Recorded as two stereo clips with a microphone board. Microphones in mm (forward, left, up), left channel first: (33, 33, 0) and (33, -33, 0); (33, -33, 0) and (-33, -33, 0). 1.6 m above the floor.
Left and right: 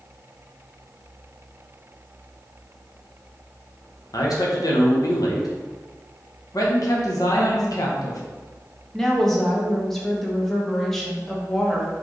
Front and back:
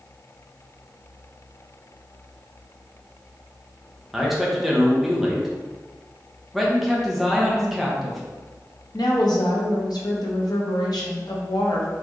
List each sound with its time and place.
4.1 s a man speaking: 95° left, 1.0 m
6.5 s a man speaking: 90° left, 1.0 m
8.9 s a woman speaking: 5° left, 1.0 m